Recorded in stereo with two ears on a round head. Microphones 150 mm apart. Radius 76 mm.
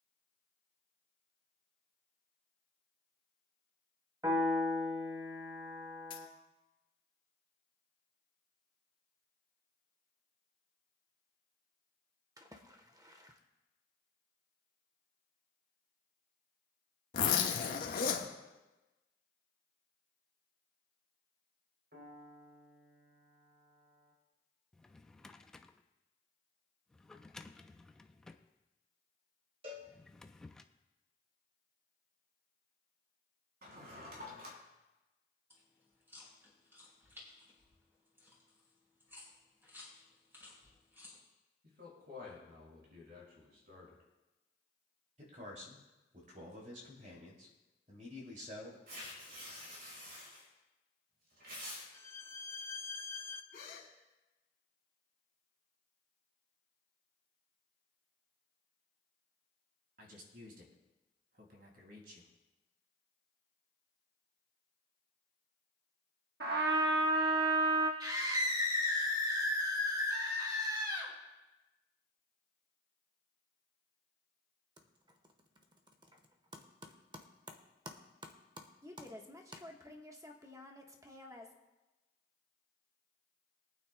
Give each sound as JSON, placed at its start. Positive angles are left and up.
{"t": 4.2, "sound": "a piano", "side_deg": -20, "distance_m": 2.0}
{"t": 6.1, "sound": "a dropped coin", "side_deg": 30, "distance_m": 1.4}
{"t": 12.4, "sound": "a splash", "side_deg": -20, "distance_m": 0.9}
{"t": 17.1, "sound": "a zipper", "side_deg": 55, "distance_m": 1.4}
{"t": 21.9, "sound": "a piano", "side_deg": -65, "distance_m": 3.0}
{"t": 24.7, "sound": "a drawer", "side_deg": 5, "distance_m": 0.5}
{"t": 29.6, "sound": "a cowbell", "side_deg": -35, "distance_m": 2.0}
{"t": 33.6, "sound": "a drawer", "side_deg": -55, "distance_m": 3.0}
{"t": 35.5, "sound": "chewing", "side_deg": -15, "distance_m": 4.0}
{"t": 41.6, "sound": "a man speaking", "side_deg": -65, "distance_m": 5.5}
{"t": 45.2, "sound": "a man speaking", "side_deg": -45, "distance_m": 2.5}
{"t": 48.9, "sound": "tearing paper", "side_deg": -65, "distance_m": 5.5}
{"t": 51.9, "sound": "a violin", "side_deg": 15, "distance_m": 0.7}
{"t": 53.5, "sound": "a gasp", "side_deg": 65, "distance_m": 4.0}
{"t": 60.0, "sound": "a man speaking", "side_deg": -55, "distance_m": 2.5}
{"t": 66.4, "sound": "a trumpet", "side_deg": -70, "distance_m": 1.3}
{"t": 68.0, "sound": "a scream", "side_deg": -25, "distance_m": 2.5}
{"t": 74.8, "sound": "typing on a keyboard", "side_deg": -25, "distance_m": 0.9}
{"t": 78.8, "sound": "a woman speaking", "side_deg": -20, "distance_m": 1.3}